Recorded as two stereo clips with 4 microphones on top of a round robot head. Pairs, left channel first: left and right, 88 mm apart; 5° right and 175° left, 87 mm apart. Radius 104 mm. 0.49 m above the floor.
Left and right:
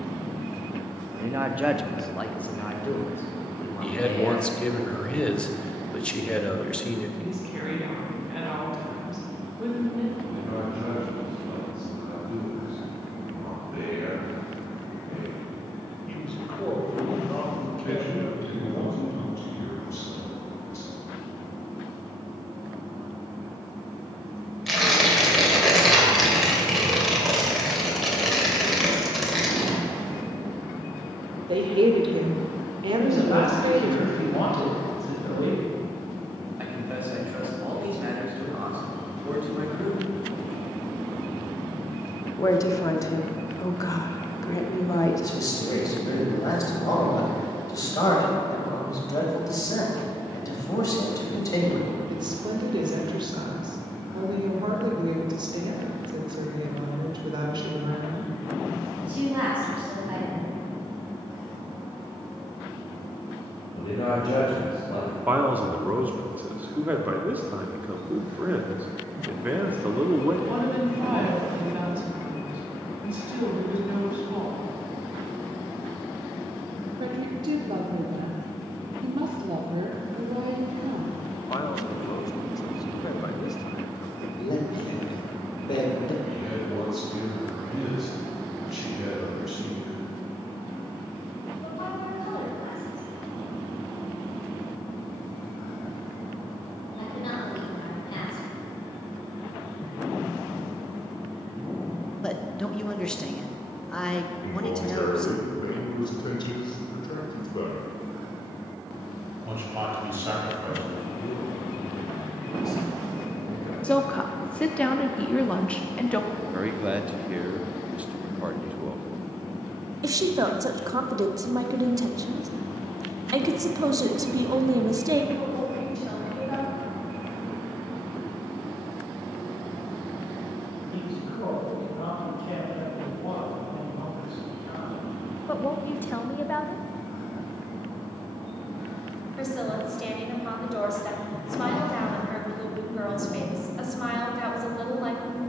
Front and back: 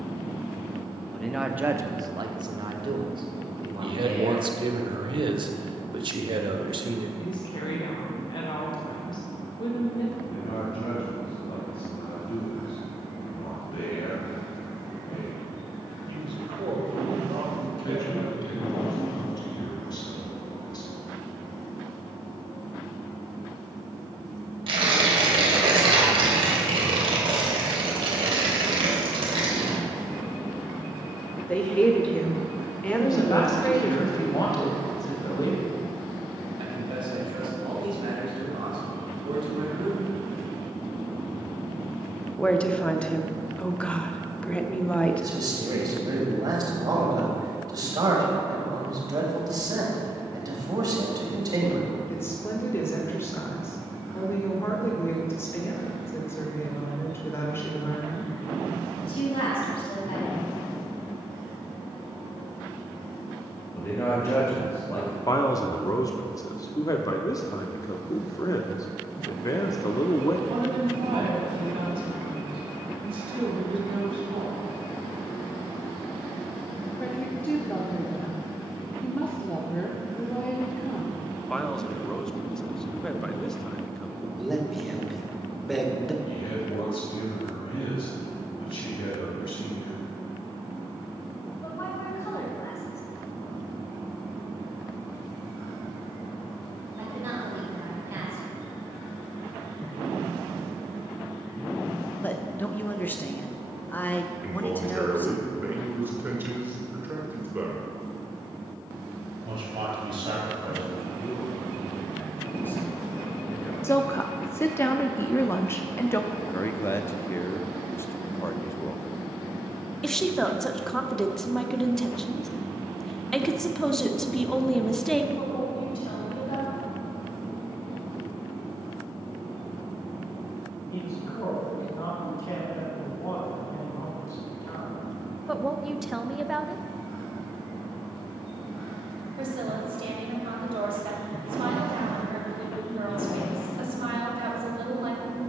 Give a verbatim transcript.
But in our judgments, lights are not doers. He had once given her his, but she had others. He knew. Is carried on at all times with an influence. In our judgments, lights are not doers. Not there. Hey, he was a corporal in Northern Regiment. Didn't want to come to hear himself. They hated him. And was a nice figure if he wanted, said Billy. I confess I trust all these matters to an awesome, or to my crew. Where to find him? Oh God, grant me light. This mysterious ability lasted long enough to start him on his dreadful descent, and to force him to continue. It's splendid as exercise, only you'll hardly be able to stand, said Sergei Ivanovich without a shiver in him. Two last are still fighting. But in our judgments, like Files and the Rose Princess, who had by this time become good friends, advanced a little way. One of them fired at the Nazi guns, and still he was no smaller. Frederick did love her then. He must love her, or why had he come? Files and the Rose Princess, who had by this time become good friends. Let Pierre begged. He had once given her his, but she had others. He knew. But why wear colored glasses? I could not believe that I would ask her. But don't you understand? I wanted to know. The main to his attention is the protracted fire. Much ought to be sacrificed to you. Zolka, sit down and eat your lunch, and don't. Very glad to hear Mister McCartney's welcome. If she felt such confidence in my good intentions, I could suppose it to be only a mistake. What won't you tell me about it? He was a corporal in Northern Camp after the war, and homeless in time. But won't you tell me about it? Priscilla, standing upon the doorstep, smiled down at her with a good girl's face, a smile that was a little like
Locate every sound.
1.1 s a man speaking: 75° right, 1.0 m; by 4.8 s 150° left, 4.5 m
3.8 s a man speaking: 165° left, 1.4 m
7.2 s a woman speaking: 5° right, 2.0 m
10.2 s a man speaking: 10° right, 4.5 m
16.1 s a man speaking: 170° left, 3 m
17.8 s a man speaking: 30° left, 4 m
24.7 s tearing paper: straight behind, 2.5 m
31.5 s a woman speaking: 75° right, 1.5 m
33.0 s a woman speaking: 40° left, 2.5 m
36.6 s a man speaking: 160° right, 3.5 m
42.4 s a woman speaking: 70° left, 1.3 m
45.2 s a man speaking: 135° left, 3.5 m
52.1 s a woman speaking: 65° right, 2.0 m
59.0 s a woman speaking: 15° right, 4 m
63.8 s a man speaking: 50° left, 2.5 m
65.3 s a man speaking: 25° right, 0.9 m
70.5 s a woman speaking: 165° right, 3.5 m
77.0 s a woman speaking: 75° right, 1.2 m
81.5 s a man speaking: 75° left, 1.1 m
84.4 s a man speaking: 85° left, 2.5 m
86.2 s a man speaking: 5° right, 4.5 m
91.6 s a woman speaking: 45° left, 3 m
97.0 s a woman speaking: 130° left, 3 m
102.2 s a man speaking: 25° left, 0.8 m
104.4 s a man speaking: 110° left, 1.8 m
109.5 s a man speaking: 155° right, 4 m
111.1 s a man speaking: 60° left, 2 m
113.8 s a woman speaking: 25° left, 0.8 m
116.3 s a man speaking: 30° right, 0.8 m
120.0 s a woman speaking: 85° right, 1.0 m
125.4 s a woman speaking: 5° left, 4 m
130.9 s a man speaking: 35° left, 3.5 m
135.5 s a woman speaking: 95° left, 0.7 m
139.4 s a woman speaking: straight behind, 3 m